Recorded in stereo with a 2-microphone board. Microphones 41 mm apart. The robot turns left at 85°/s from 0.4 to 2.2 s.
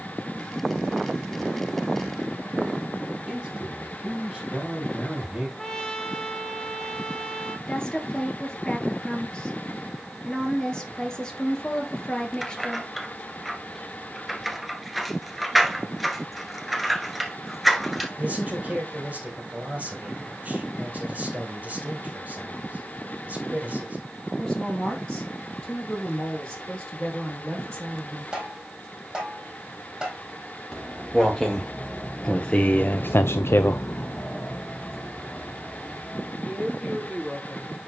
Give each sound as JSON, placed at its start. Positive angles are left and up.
{"t": 3.3, "sound": "a man speaking", "side_deg": -20, "distance_m": 4.0}
{"t": 5.6, "sound": "a trumpet", "side_deg": 15, "distance_m": 1.1}
{"t": 7.7, "sound": "a woman speaking", "side_deg": 20, "distance_m": 2.0}
{"t": 12.4, "sound": "keys jangling", "side_deg": 0, "distance_m": 1.2}
{"t": 18.2, "sound": "a man speaking", "side_deg": -35, "distance_m": 3.0}
{"t": 24.4, "sound": "a woman speaking", "side_deg": 15, "distance_m": 3.5}
{"t": 28.3, "sound": "tapping", "side_deg": -15, "distance_m": 4.0}
{"t": 30.7, "sound": "footsteps", "side_deg": 5, "distance_m": 3.0}
{"t": 36.4, "sound": "a woman speaking", "side_deg": 5, "distance_m": 4.0}